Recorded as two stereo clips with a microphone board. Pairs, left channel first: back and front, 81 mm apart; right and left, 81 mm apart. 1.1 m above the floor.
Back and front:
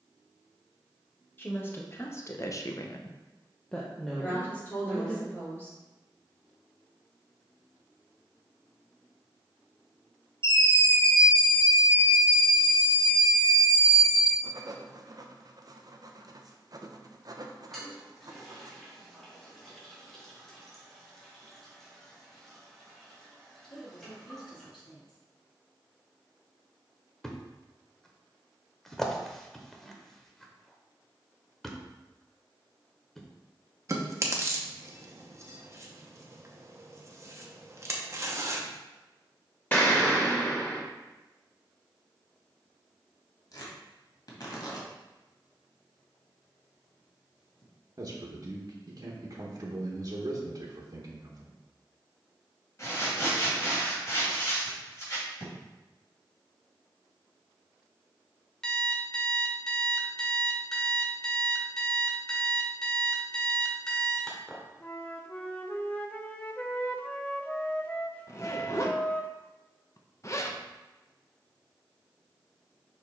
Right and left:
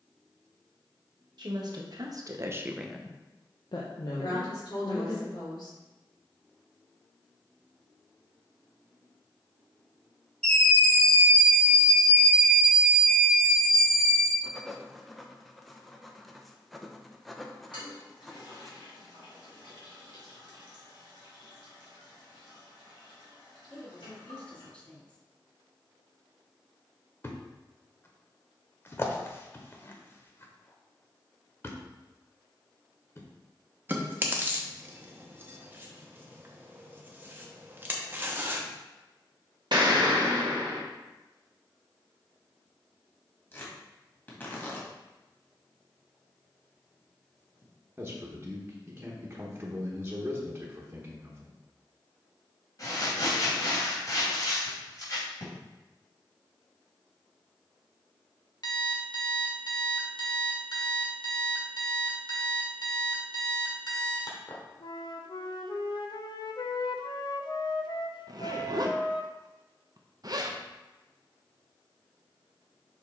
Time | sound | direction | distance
1.4 | a woman speaking | 115° left | 1.4 m
4.2 | a woman speaking | 115° right | 3 m
10.4 | a scream | 10° right | 1.7 m
14.4 | writing | straight ahead | 0.6 m
17.7 | a toilet flushing | 95° right | 1.9 m
23.7 | a woman speaking | 160° right | 2.5 m
27.2 | a thud | 100° right | 0.9 m
33.9 | chewing | 35° left | 0.9 m
39.7 | an explosion | 110° left | 1.4 m
43.5 | tearing paper | 150° right | 1.8 m
48.0 | a man speaking | 25° left | 1.1 m
52.8 | crumpling | 130° right | 3 m
58.6 | an alarm clock | 100° right | 1.2 m
64.8 | a flute | 110° right | 0.6 m
68.3 | a zipper | 125° left | 0.6 m